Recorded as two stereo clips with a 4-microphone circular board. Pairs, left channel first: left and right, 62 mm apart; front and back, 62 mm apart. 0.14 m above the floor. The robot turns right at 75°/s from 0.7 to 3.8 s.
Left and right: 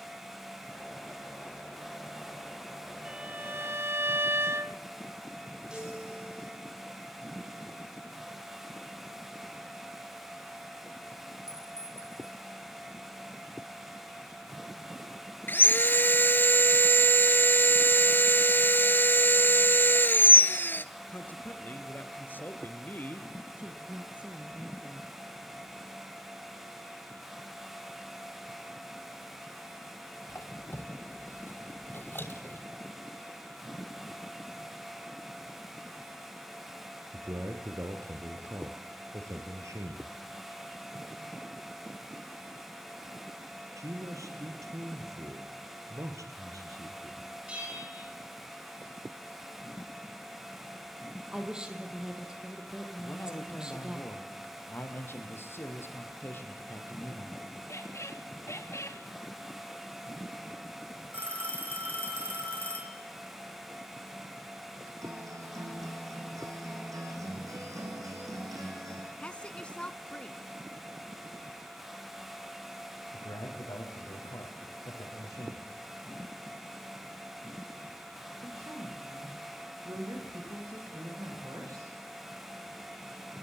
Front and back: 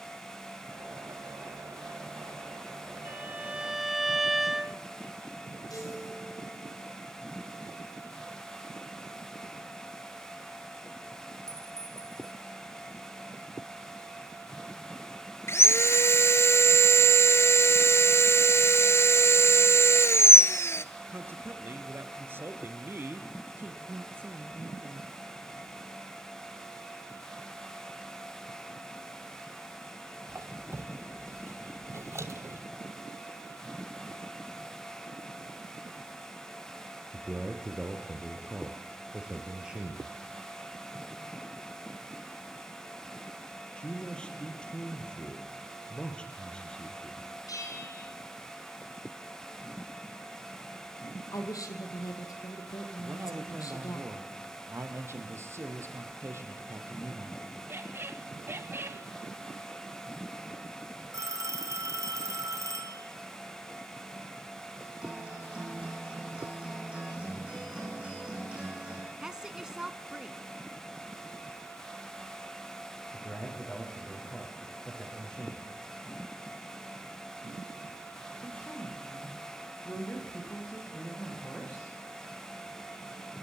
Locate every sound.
3.0 s a violin: 155° right, 1.1 m; by 4.8 s 95° right, 1.1 m
5.7 s a chime: 15° right, 7.5 m
11.5 s a clink: 170° right, 3.5 m
15.5 s sawing: 40° left, 0.8 m
21.1 s a man speaking: 135° left, 2 m
23.6 s a woman speaking: 150° right, 1.4 m
30.3 s a squeak: 140° left, 1.7 m
37.1 s a man speaking: 105° right, 3 m
43.8 s a man speaking: 75° right, 3 m
47.5 s a bell: 20° right, 9.5 m
51.3 s a woman speaking: 15° right, 4 m
53.0 s a man speaking: 140° left, 4 m
57.7 s a squeak: 130° left, 1.7 m
61.1 s a phone ringing: 145° right, 4 m
65.0 s a guitar: 110° right, 8 m
69.2 s a woman speaking: 120° left, 1.4 m
73.1 s a man speaking: 80° left, 8 m
78.4 s a woman speaking: 65° right, 9.5 m